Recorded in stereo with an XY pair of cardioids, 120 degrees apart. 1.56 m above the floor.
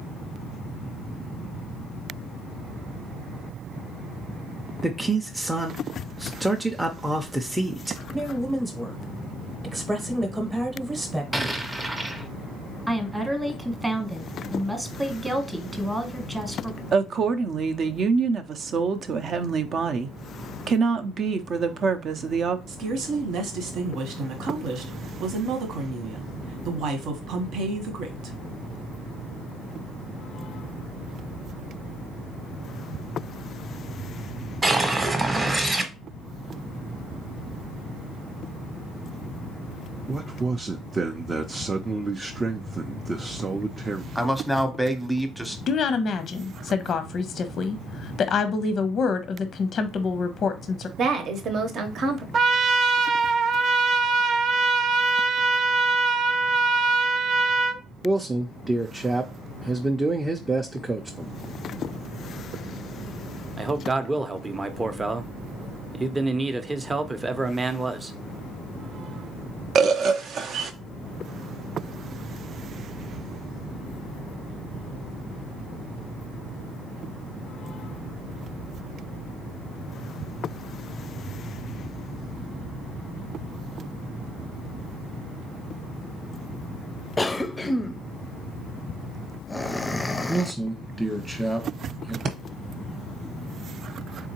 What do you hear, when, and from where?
4.8 s a man speaking: 5° right, 0.6 m
8.1 s a woman speaking: 15° right, 1.0 m
11.3 s an explosion: 10° right, 0.7 m
12.9 s a woman speaking: 10° right, 1.1 m
16.9 s a woman speaking: 45° right, 0.6 m
22.7 s a woman speaking: 70° right, 1.1 m
34.6 s a whoosh: 20° right, 1.0 m
40.1 s a man speaking: 25° right, 0.5 m
44.1 s a man speaking: straight ahead, 0.8 m
45.7 s a woman speaking: 45° left, 0.6 m
51.0 s a woman speaking: 55° right, 0.9 m
52.3 s a trumpet: 45° right, 0.6 m
58.0 s a man speaking: 15° right, 0.5 m
63.6 s a man speaking: 20° right, 0.7 m
69.8 s a bird: 55° right, 0.6 m
87.2 s a cough: 15° left, 0.6 m
90.3 s a man speaking: 5° right, 1.1 m
92.2 s breathing: 45° right, 1.0 m